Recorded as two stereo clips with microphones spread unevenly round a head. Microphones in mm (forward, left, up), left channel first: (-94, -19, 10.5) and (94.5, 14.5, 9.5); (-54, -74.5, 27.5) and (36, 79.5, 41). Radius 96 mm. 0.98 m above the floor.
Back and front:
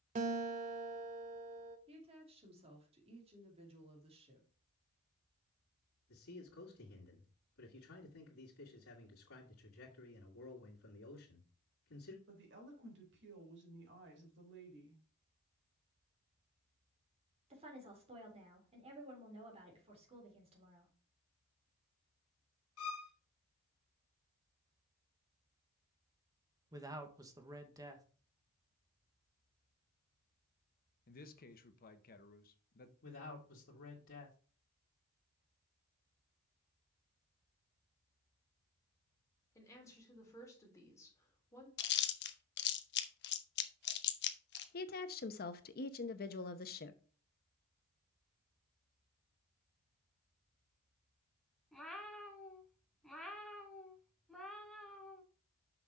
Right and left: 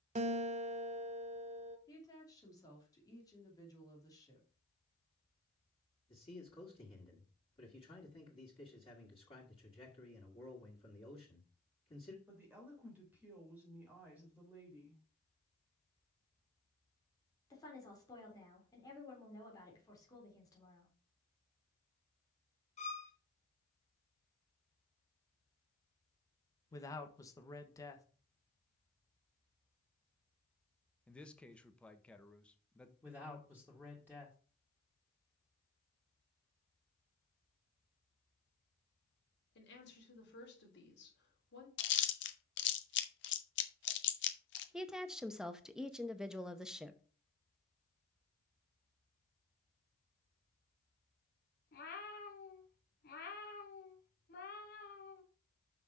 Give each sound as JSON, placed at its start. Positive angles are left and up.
{"t": 0.1, "sound": "a guitar", "azimuth_deg": 30, "distance_m": 0.8}
{"t": 1.9, "sound": "a woman speaking", "azimuth_deg": -50, "distance_m": 2.5}
{"t": 6.1, "sound": "a man speaking", "azimuth_deg": 180, "distance_m": 2.0}
{"t": 12.3, "sound": "a woman speaking", "azimuth_deg": -20, "distance_m": 3.5}
{"t": 17.5, "sound": "a woman speaking", "azimuth_deg": -50, "distance_m": 4.0}
{"t": 22.8, "sound": "a violin", "azimuth_deg": -170, "distance_m": 2.0}
{"t": 26.7, "sound": "a man speaking", "azimuth_deg": -55, "distance_m": 1.2}
{"t": 31.1, "sound": "a man speaking", "azimuth_deg": 160, "distance_m": 1.1}
{"t": 33.0, "sound": "a man speaking", "azimuth_deg": 165, "distance_m": 2.0}
{"t": 39.5, "sound": "a woman speaking", "azimuth_deg": -95, "distance_m": 3.5}
{"t": 41.8, "sound": "chewing", "azimuth_deg": -135, "distance_m": 1.0}
{"t": 44.7, "sound": "a woman speaking", "azimuth_deg": 150, "distance_m": 0.9}
{"t": 51.7, "sound": "a cat meowing", "azimuth_deg": -80, "distance_m": 1.5}